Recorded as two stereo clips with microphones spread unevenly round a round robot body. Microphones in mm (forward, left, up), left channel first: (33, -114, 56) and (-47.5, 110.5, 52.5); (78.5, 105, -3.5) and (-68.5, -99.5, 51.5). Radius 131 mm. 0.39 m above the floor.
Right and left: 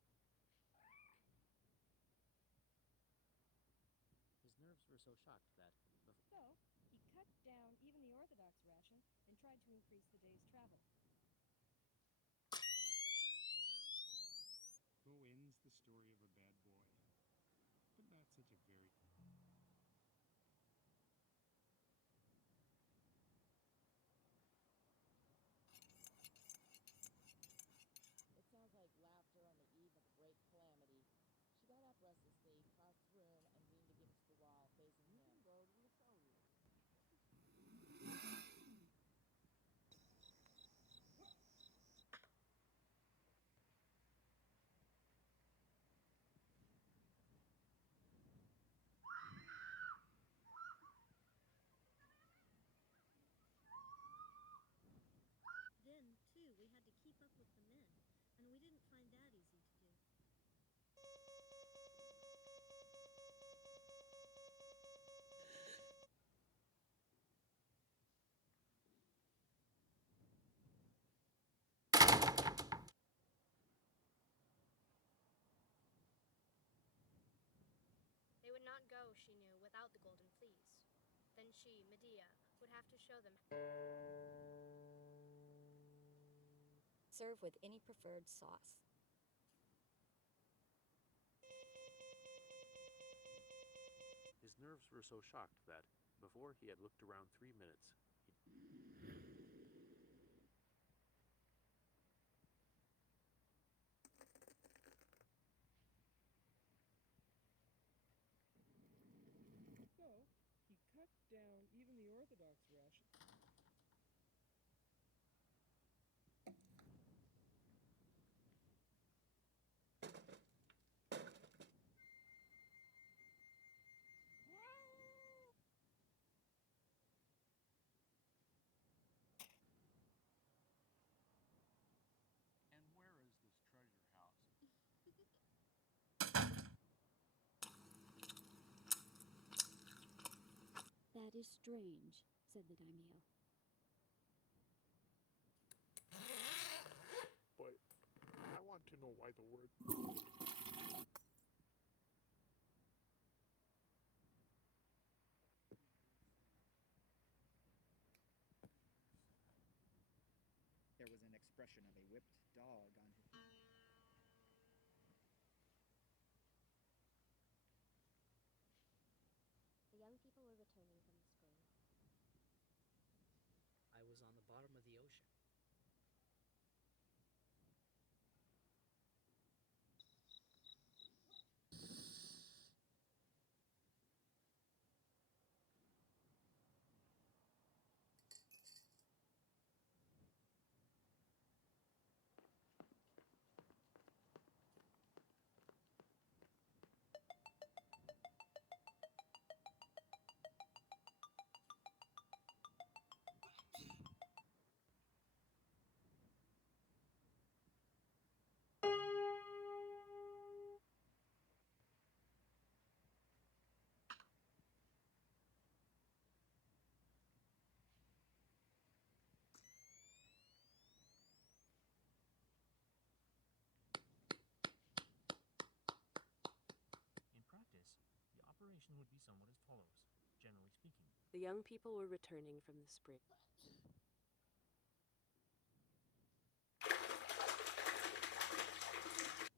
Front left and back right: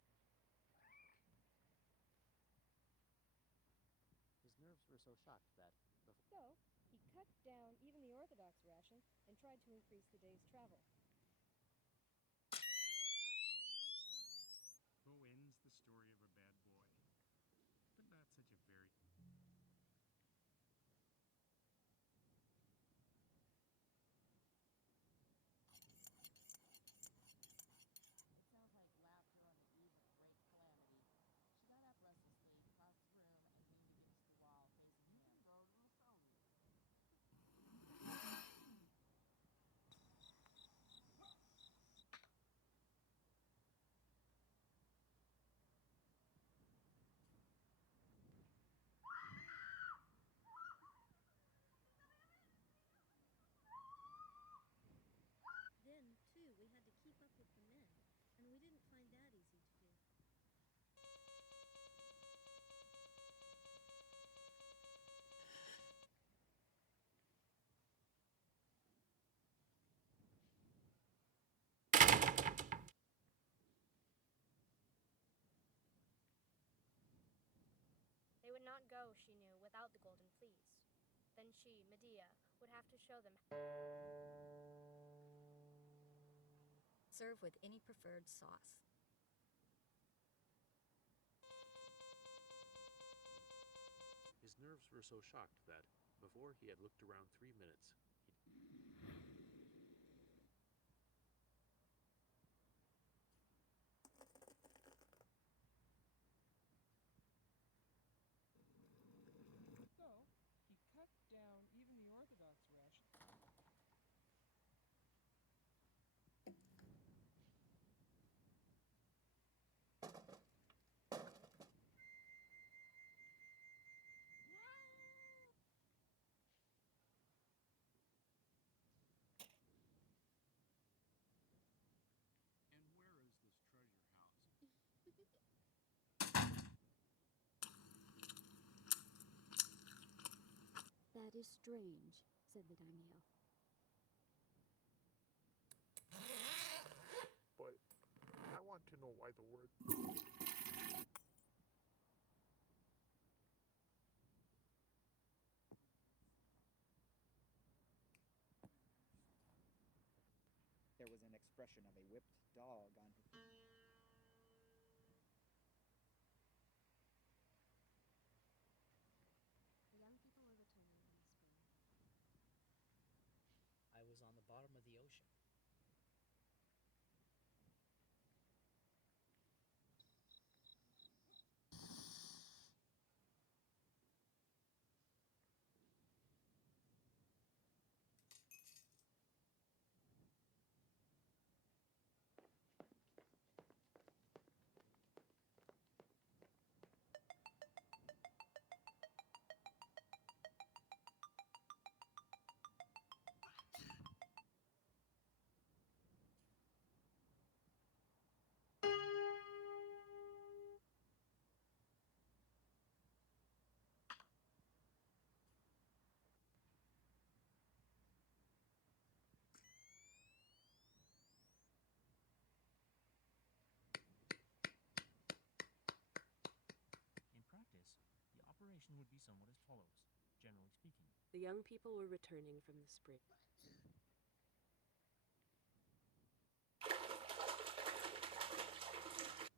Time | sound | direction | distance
0.7 | a cat meowing | 5° right | ?
4.4 | a man speaking | 20° right | ?
6.3 | a woman speaking | 40° right | ?
12.5 | a camera shutter | straight ahead | ?
15.1 | a man speaking | 45° left | ?
19.0 | a ringtone | 15° right | ?
25.7 | cutlery clinking | 25° right | ?
28.4 | a woman speaking | 40° left | ?
35.0 | a woman speaking | 45° left | ?
37.3 | a zipper | 60° left | ?
39.9 | a dog barking | 45° left | ?
42.1 | a clap | 30° left | ?
49.0 | a scream | 70° left | ?
55.8 | a woman speaking | 5° right | ?
61.0 | an alarm | 35° left | ?
65.4 | a gasp | 45° left | ?
71.9 | a door slam | 175° left | ?
78.4 | a woman speaking | 35° right | ?
83.5 | a guitar | 25° right | ?
87.1 | a woman speaking | 50° left | ?
91.4 | an alarm | 50° left | ?
94.4 | a man speaking | 140° right | ?
98.5 | a whoosh | 55° left | ?
104.0 | crushing | 20° right | ?
108.5 | boiling | 55° left | ?
110.0 | a woman speaking | 55° left | ?
113.1 | a door slam | 30° right | ?
116.5 | dripping | 100° left | ?
120.0 | a thud | 155° left | ?
122.0 | a flute | 140° right | ?
124.5 | a cat meowing | 10° left | ?
129.4 | breaking glass | 55° right | ?
132.7 | a man speaking | 15° left | ?
134.6 | a giggle | 35° right | ?
136.2 | a door slam | 80° left | ?
137.6 | chewing | 20° left | ?
141.1 | a woman speaking | 145° left | ?
145.7 | a zipper | 90° right | ?
147.6 | a man speaking | 35° right | ?
149.8 | a toilet flushing | straight behind | ?
151.2 | breaking glass | 35° left | ?
155.7 | a finger snap | 60° left | ?
158.6 | a finger snap | 40° right | ?
161.0 | a man speaking | 25° right | ?
163.3 | a piano | 40° right | ?
169.9 | a woman speaking | 25° left | ?
173.9 | a man speaking | 90° left | ?
180.0 | a dog barking | 5° right | ?
181.7 | breathing | 55° left | ?
188.2 | a dropped coin | 35° left | ?
192.4 | running footsteps | 40° right | ?
197.1 | a ringtone | 135° right | ?
203.4 | a sneeze | 45° left | ?
208.8 | a piano | 15° left | ?
214.1 | a clap | 70° left | ?
219.5 | a camera shutter | 5° right | ?
223.9 | a clap | 45° left | ?
227.3 | a man speaking | 95° left | ?
231.3 | a woman speaking | 160° right | ?
233.3 | a sneeze | straight ahead | ?
236.8 | a splash | 50° right | ?